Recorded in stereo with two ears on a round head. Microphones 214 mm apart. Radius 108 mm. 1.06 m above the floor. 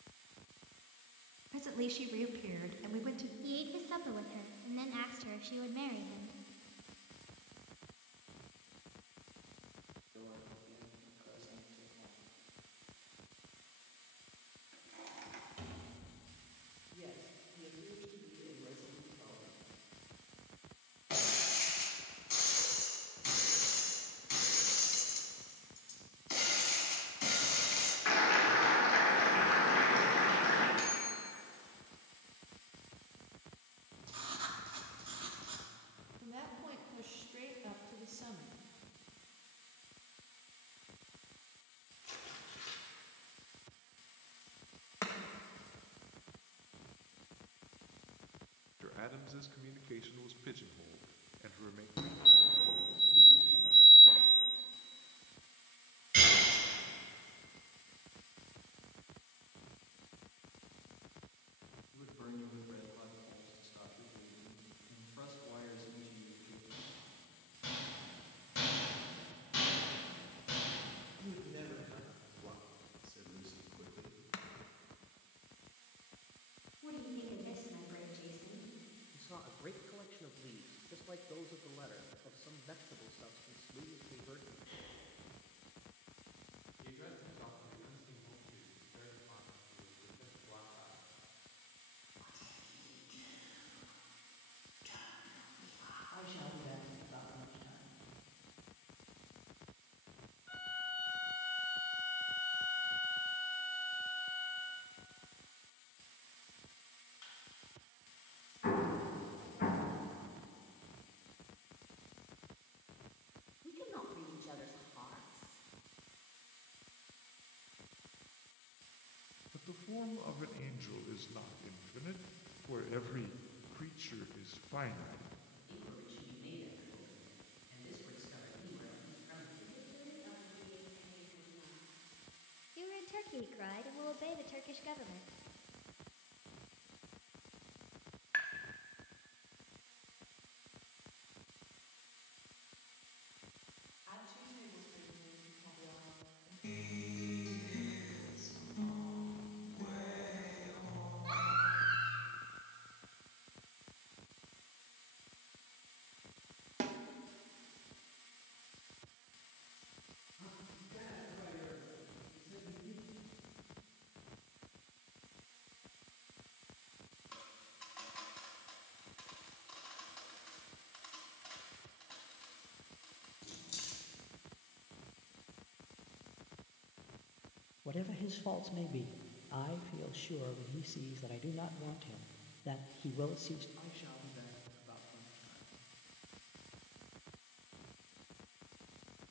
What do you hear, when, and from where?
1.5 s a woman speaking: 75° right (ahead or behind), 1.1 m
3.4 s a woman speaking: 80° right, 0.8 m
10.2 s a microwave: 45° right (ahead or behind), 1.3 m
15.6 s a cupboard door: 45° right (ahead or behind), 2 m
16.9 s a woman speaking: 15° right (ahead or behind), 3 m
21.1 s breaking glass: 45° left (ahead or behind), 1.9 m
28.1 s a clap: 70° left (ahead or behind), 3 m
30.8 s a bell: 75° left (ahead or behind), 3 m
34.1 s writing: 25° right (ahead or behind), 1.1 m
36.2 s a woman speaking: 30° right (ahead or behind), 1.1 m
42.0 s tearing paper: 30° left (ahead or behind), 1.2 m
45.0 s chopping: 10° left (ahead or behind), 1.2 m
48.8 s a man speaking: 50° right (ahead or behind), 0.6 m
52.0 s a fire alarm: 20° left (ahead or behind), 1.3 m
56.1 s breaking glass: 35° right (ahead or behind), 3 m
61.9 s a man speaking: 80° left, 1.9 m
66.7 s a rattle: 70° left (ahead or behind), 5 m
71.2 s a man speaking: 20° right (ahead or behind), 1.6 m
74.3 s chopping: 55° left (ahead or behind), 0.7 m
76.8 s a woman speaking: 70° left (ahead or behind), 3 m
79.1 s a man speaking: 5° left (ahead or behind), 0.8 m
84.7 s breathing: 75° left (ahead or behind), 5 m
86.8 s a man speaking: 45° left (ahead or behind), 3 m
92.2 s whispering: 30° left (ahead or behind), 1.1 m
96.1 s a man speaking: 35° left (ahead or behind), 2.5 m
100.5 s a violin: 10° left (ahead or behind), 0.9 m
107.2 s a camera shutter: 75° left (ahead or behind), 4.5 m
108.6 s an explosion: 40° left (ahead or behind), 1.5 m
113.6 s a woman speaking: 10° left (ahead or behind), 1.7 m
119.5 s a man speaking: 45° left (ahead or behind), 0.7 m
125.5 s a man speaking: 85° left, 4.5 m
129.6 s a woman speaking: 55° left (ahead or behind), 3 m
132.8 s a woman speaking: 30° left (ahead or behind), 0.5 m
138.3 s tapping: 5° left (ahead or behind), 0.5 m
144.1 s a woman speaking: 45° left (ahead or behind), 4 m
146.6 s a guitar: 40° left (ahead or behind), 1.0 m
151.2 s a baby crying: 20° right (ahead or behind), 2 m
156.8 s a snare drum: 30° right (ahead or behind), 0.6 m
160.4 s a man speaking: 85° left, 5.5 m
167.3 s a dropped coin: 5° left (ahead or behind), 2.5 m
173.4 s keys jangling: 50° left (ahead or behind), 1.7 m
177.8 s a man speaking: 30° left (ahead or behind), 0.6 m
183.8 s a man speaking: 60° left (ahead or behind), 1.4 m